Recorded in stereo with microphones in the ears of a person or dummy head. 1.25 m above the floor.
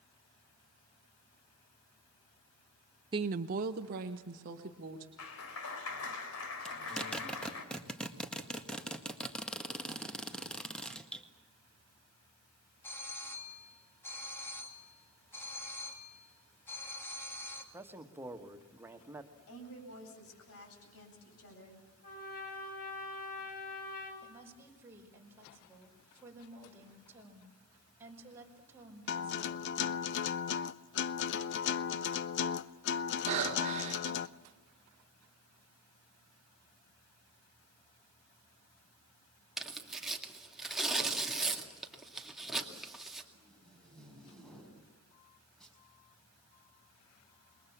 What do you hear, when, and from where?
3.1 s a woman speaking: 30° right (ahead or behind), 0.6 m; by 5.1 s 45° right (ahead or behind), 1.8 m
5.2 s a clap: 85° left, 3.5 m
6.7 s a zipper: 5° left (ahead or behind), 1.8 m
12.8 s a doorbell: 15° left (ahead or behind), 2.5 m
17.7 s a man speaking: 15° right (ahead or behind), 1.3 m
19.4 s a woman speaking: 85° left, 9 m
22.0 s a trumpet: 55° left (ahead or behind), 10 m
24.2 s a woman speaking: 10° right (ahead or behind), 5 m
29.1 s a guitar: 65° left (ahead or behind), 0.7 m
33.3 s breathing: 35° right (ahead or behind), 2.5 m
39.6 s tearing paper: centre (ahead or behind), 2 m
43.3 s tape being pulled: 5° left (ahead or behind), 5 m